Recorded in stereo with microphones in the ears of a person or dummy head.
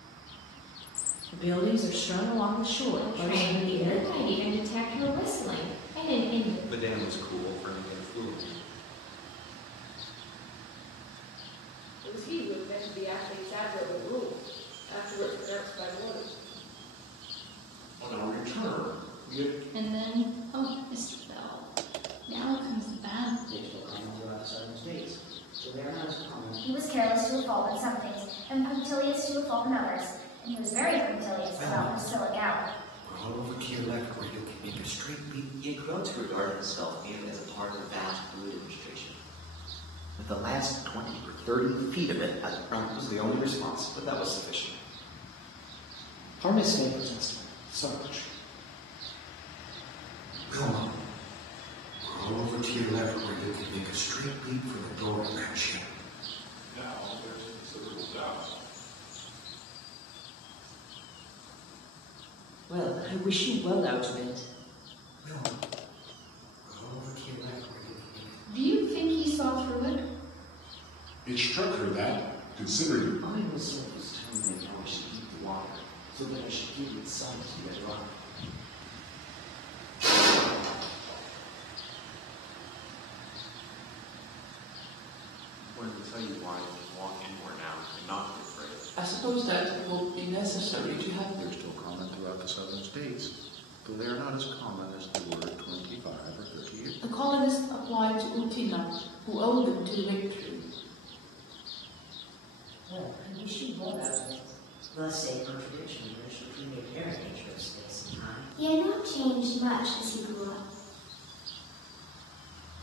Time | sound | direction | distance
1.3 | a woman speaking | 30° left (ahead or behind) | 0.6 m
3.0 | a woman speaking | 30° left (ahead or behind) | 1.0 m
6.7 | a man speaking | 75° left (ahead or behind) | 0.8 m
12.0 | a woman speaking | 35° left (ahead or behind) | 0.7 m
18.0 | a man speaking | 65° right (ahead or behind) | 0.8 m
19.7 | a woman speaking | 50° right (ahead or behind) | 0.5 m
23.5 | a man speaking | 25° right (ahead or behind) | 1.5 m
26.6 | a woman speaking | 10° right (ahead or behind) | 1.6 m
31.6 | a man speaking | 40° right (ahead or behind) | 0.8 m
35.6 | a man speaking | 60° right (ahead or behind) | 1.6 m
40.2 | a man speaking | 10° right (ahead or behind) | 0.7 m
42.7 | a man speaking | 35° left (ahead or behind) | 0.8 m
46.4 | a man speaking | 45° left (ahead or behind) | 0.5 m
50.5 | a man speaking | 70° right (ahead or behind) | 1.6 m
56.7 | a man speaking | 45° right (ahead or behind) | 1.5 m
62.7 | a woman speaking | 5° left (ahead or behind) | 1.0 m
65.2 | a man speaking | 65° left (ahead or behind) | 1.5 m
68.5 | a woman speaking | 45° right (ahead or behind) | 1.6 m
71.3 | a man speaking | centre (ahead or behind) | 1.2 m
73.2 | a man speaking | 85° right | 0.8 m
80.0 | a gunshot | 65° right (ahead or behind) | 2 m
85.6 | a man speaking | 5° left (ahead or behind) | 1.2 m
89.0 | a woman speaking | 25° right (ahead or behind) | 0.5 m
91.4 | a man speaking | 65° right (ahead or behind) | 0.5 m
97.0 | a woman speaking | 30° left (ahead or behind) | 0.7 m
102.9 | a woman speaking | 40° right (ahead or behind) | 1.3 m
104.9 | a man speaking | 75° right (ahead or behind) | 0.9 m
108.6 | a woman speaking | 45° left (ahead or behind) | 1.5 m